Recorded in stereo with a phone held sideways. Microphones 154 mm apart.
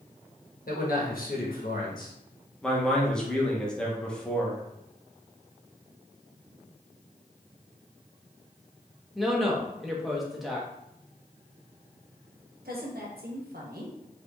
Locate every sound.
0.7 s a man speaking: 70° left (ahead or behind), 1.4 m
2.6 s a man speaking: 5° left (ahead or behind), 1.0 m
9.2 s a woman speaking: centre (ahead or behind), 1.1 m
12.7 s a woman speaking: 75° right (ahead or behind), 1.3 m